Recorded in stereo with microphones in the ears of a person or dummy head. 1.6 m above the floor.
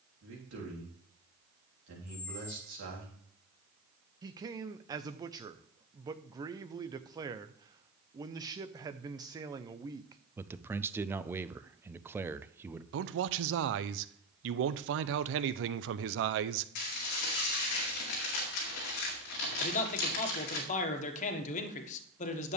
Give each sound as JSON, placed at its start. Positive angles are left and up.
{"t": 0.2, "sound": "a man speaking", "side_deg": -70, "distance_m": 3.5}
{"t": 2.1, "sound": "a squeak", "side_deg": 10, "distance_m": 3.5}
{"t": 4.2, "sound": "a man speaking", "side_deg": -20, "distance_m": 0.7}
{"t": 10.4, "sound": "a man speaking", "side_deg": -15, "distance_m": 0.5}
{"t": 12.9, "sound": "a man speaking", "side_deg": -65, "distance_m": 0.7}
{"t": 16.8, "sound": "dishes clattering", "side_deg": 60, "distance_m": 2.0}
{"t": 19.6, "sound": "a man speaking", "side_deg": 40, "distance_m": 1.5}